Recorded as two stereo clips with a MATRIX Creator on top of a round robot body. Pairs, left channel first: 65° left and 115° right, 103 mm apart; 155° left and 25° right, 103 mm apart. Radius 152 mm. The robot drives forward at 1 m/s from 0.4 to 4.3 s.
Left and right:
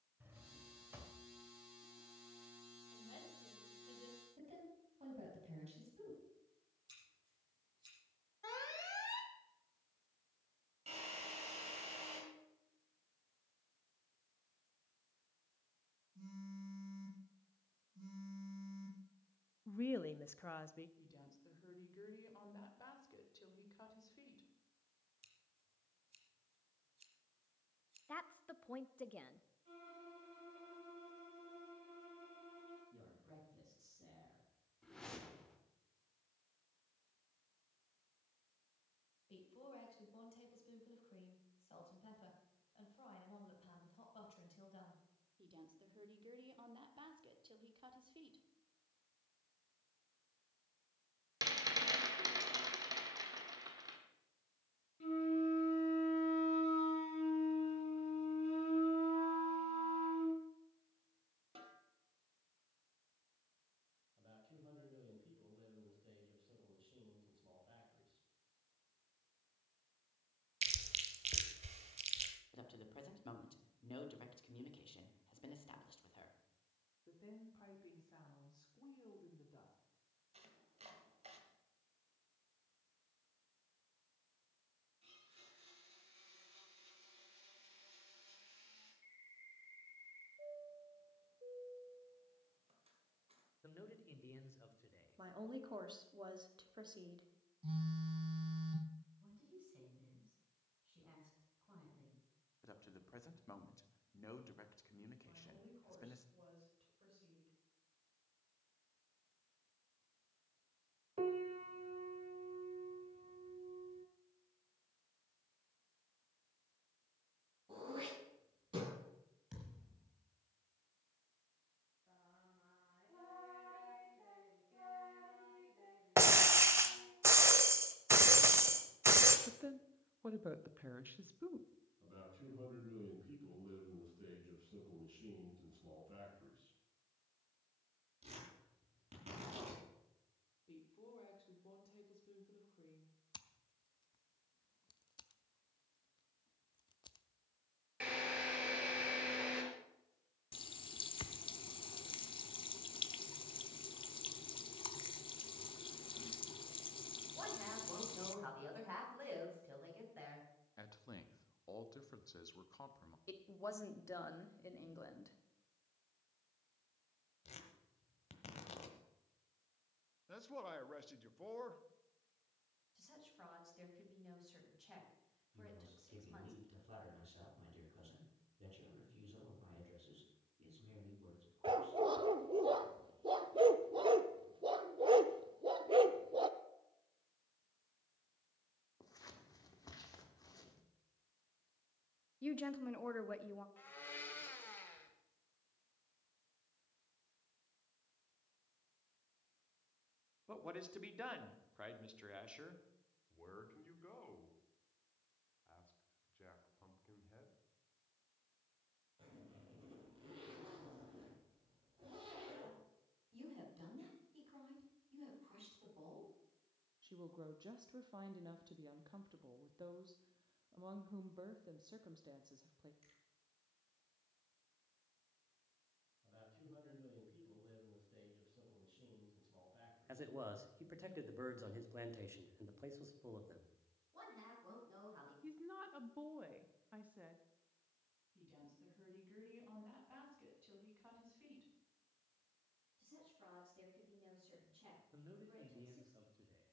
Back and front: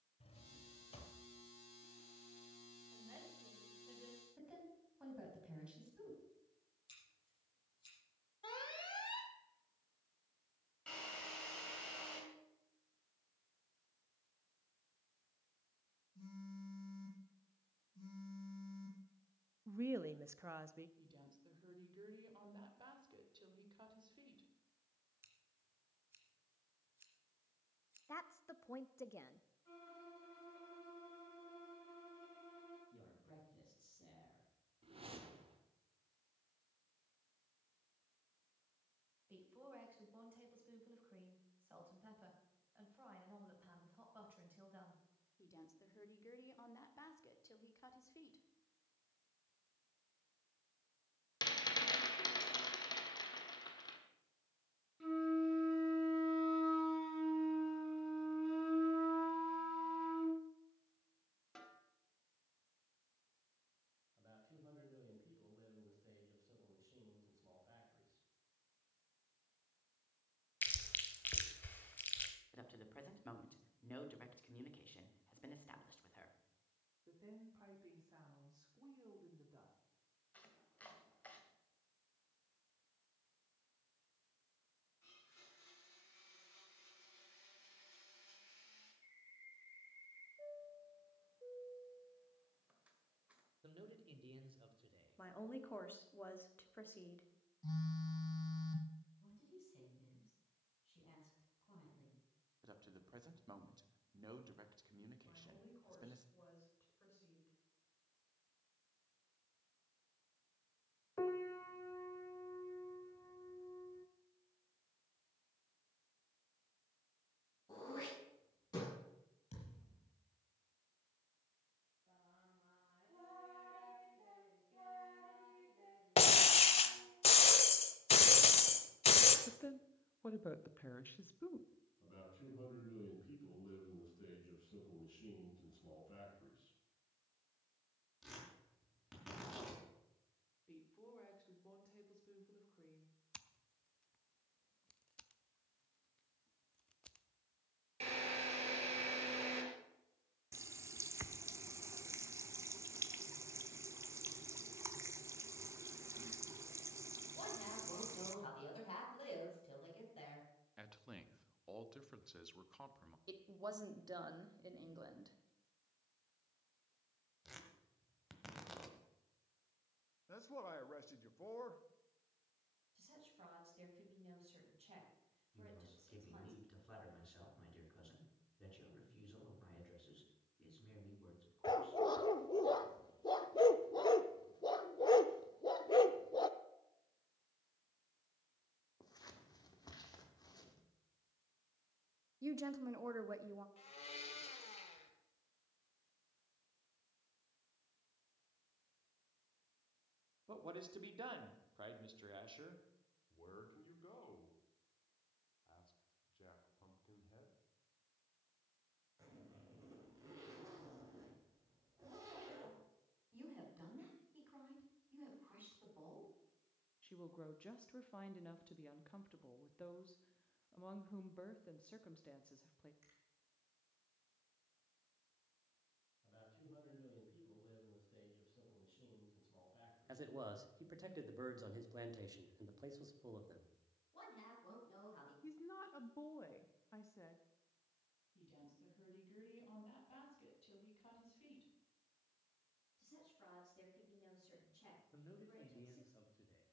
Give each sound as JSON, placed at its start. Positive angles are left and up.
{"t": 0.2, "sound": "a drawer", "azimuth_deg": 175, "distance_m": 1.7}
{"t": 2.9, "sound": "a woman speaking", "azimuth_deg": 40, "distance_m": 5.0}
{"t": 4.4, "sound": "a woman speaking", "azimuth_deg": -105, "distance_m": 5.0}
{"t": 6.9, "sound": "scissors", "azimuth_deg": -160, "distance_m": 7.0}
{"t": 8.4, "sound": "an alarm", "azimuth_deg": 120, "distance_m": 2.5}
{"t": 10.9, "sound": "a drill", "azimuth_deg": -125, "distance_m": 6.5}
{"t": 16.1, "sound": "a phone buzzing", "azimuth_deg": -160, "distance_m": 7.0}
{"t": 19.7, "sound": "a woman speaking", "azimuth_deg": 20, "distance_m": 0.9}
{"t": 21.0, "sound": "a woman speaking", "azimuth_deg": 15, "distance_m": 2.0}
{"t": 25.2, "sound": "scissors", "azimuth_deg": -90, "distance_m": 1.3}
{"t": 28.1, "sound": "a woman speaking", "azimuth_deg": 130, "distance_m": 0.7}
{"t": 29.6, "sound": "a violin", "azimuth_deg": -140, "distance_m": 5.5}
{"t": 32.9, "sound": "a man speaking", "azimuth_deg": -165, "distance_m": 7.5}
{"t": 34.8, "sound": "a whoosh", "azimuth_deg": -15, "distance_m": 1.7}
{"t": 39.3, "sound": "a woman speaking", "azimuth_deg": 50, "distance_m": 4.0}
{"t": 45.4, "sound": "a woman speaking", "azimuth_deg": -145, "distance_m": 1.5}
{"t": 51.4, "sound": "a rattle", "azimuth_deg": -160, "distance_m": 1.7}
{"t": 55.0, "sound": "a flute", "azimuth_deg": 65, "distance_m": 1.8}
{"t": 61.5, "sound": "a snare drum", "azimuth_deg": -120, "distance_m": 2.0}
{"t": 64.2, "sound": "a man speaking", "azimuth_deg": -80, "distance_m": 4.0}
{"t": 70.6, "sound": "chewing", "azimuth_deg": -130, "distance_m": 0.6}
{"t": 72.5, "sound": "a man speaking", "azimuth_deg": 85, "distance_m": 1.8}
{"t": 77.1, "sound": "a woman speaking", "azimuth_deg": 25, "distance_m": 2.0}
{"t": 80.3, "sound": "chopping", "azimuth_deg": -125, "distance_m": 1.7}
{"t": 85.0, "sound": "a blender", "azimuth_deg": -135, "distance_m": 5.5}
{"t": 89.0, "sound": "a bird", "azimuth_deg": -175, "distance_m": 8.0}
{"t": 90.4, "sound": "a chime", "azimuth_deg": -100, "distance_m": 2.0}
{"t": 93.6, "sound": "a man speaking", "azimuth_deg": 0, "distance_m": 1.8}
{"t": 95.2, "sound": "a woman speaking", "azimuth_deg": -140, "distance_m": 1.8}
{"t": 97.6, "sound": "a phone buzzing", "azimuth_deg": -150, "distance_m": 0.8}
{"t": 99.2, "sound": "a woman speaking", "azimuth_deg": 175, "distance_m": 8.0}
{"t": 102.6, "sound": "a man speaking", "azimuth_deg": 15, "distance_m": 1.4}
{"t": 105.2, "sound": "a woman speaking", "azimuth_deg": -140, "distance_m": 9.0}
{"t": 111.2, "sound": "a piano", "azimuth_deg": -140, "distance_m": 0.6}
{"t": 117.7, "sound": "throat clearing", "azimuth_deg": -150, "distance_m": 6.5}
{"t": 119.5, "sound": "a thud", "azimuth_deg": 160, "distance_m": 5.5}
{"t": 122.1, "sound": "singing", "azimuth_deg": -40, "distance_m": 4.5}
{"t": 126.2, "sound": "breaking glass", "azimuth_deg": 180, "distance_m": 0.8}
{"t": 129.5, "sound": "a woman speaking", "azimuth_deg": -160, "distance_m": 0.9}
{"t": 132.0, "sound": "a man speaking", "azimuth_deg": -155, "distance_m": 7.0}
{"t": 138.2, "sound": "tearing paper", "azimuth_deg": -115, "distance_m": 5.0}
{"t": 140.7, "sound": "a woman speaking", "azimuth_deg": 80, "distance_m": 1.8}
{"t": 143.3, "sound": "scissors", "azimuth_deg": 80, "distance_m": 0.7}
{"t": 148.0, "sound": "a drill", "azimuth_deg": -35, "distance_m": 5.5}
{"t": 150.5, "sound": "a running tap", "azimuth_deg": 40, "distance_m": 0.7}
{"t": 157.3, "sound": "a woman speaking", "azimuth_deg": 175, "distance_m": 4.5}
{"t": 160.8, "sound": "a man speaking", "azimuth_deg": 60, "distance_m": 1.2}
{"t": 163.3, "sound": "a woman speaking", "azimuth_deg": 15, "distance_m": 1.5}
{"t": 167.4, "sound": "tearing paper", "azimuth_deg": 65, "distance_m": 1.3}
{"t": 170.3, "sound": "a man speaking", "azimuth_deg": 160, "distance_m": 1.1}
{"t": 172.9, "sound": "a woman speaking", "azimuth_deg": -25, "distance_m": 4.5}
{"t": 175.5, "sound": "a man speaking", "azimuth_deg": -120, "distance_m": 6.0}
{"t": 181.6, "sound": "a dog barking", "azimuth_deg": -155, "distance_m": 0.6}
{"t": 189.0, "sound": "scissors", "azimuth_deg": 115, "distance_m": 1.8}
{"t": 192.4, "sound": "a woman speaking", "azimuth_deg": 0, "distance_m": 1.2}
{"t": 193.8, "sound": "a blender", "azimuth_deg": 140, "distance_m": 1.1}
{"t": 200.5, "sound": "a man speaking", "azimuth_deg": -35, "distance_m": 1.7}
{"t": 203.3, "sound": "a man speaking", "azimuth_deg": 140, "distance_m": 2.0}
{"t": 209.2, "sound": "a zipper", "azimuth_deg": -80, "distance_m": 3.5}
{"t": 213.3, "sound": "a woman speaking", "azimuth_deg": -95, "distance_m": 4.5}
{"t": 217.0, "sound": "a woman speaking", "azimuth_deg": -130, "distance_m": 1.0}
{"t": 223.0, "sound": "a finger snap", "azimuth_deg": -90, "distance_m": 4.5}
{"t": 226.2, "sound": "a man speaking", "azimuth_deg": -160, "distance_m": 6.5}
{"t": 230.1, "sound": "a man speaking", "azimuth_deg": -60, "distance_m": 1.7}
{"t": 234.1, "sound": "a woman speaking", "azimuth_deg": -165, "distance_m": 6.0}
{"t": 235.4, "sound": "a woman speaking", "azimuth_deg": -175, "distance_m": 1.1}
{"t": 238.3, "sound": "a woman speaking", "azimuth_deg": 175, "distance_m": 6.0}
{"t": 243.0, "sound": "a woman speaking", "azimuth_deg": -150, "distance_m": 7.5}
{"t": 245.1, "sound": "a man speaking", "azimuth_deg": -155, "distance_m": 1.9}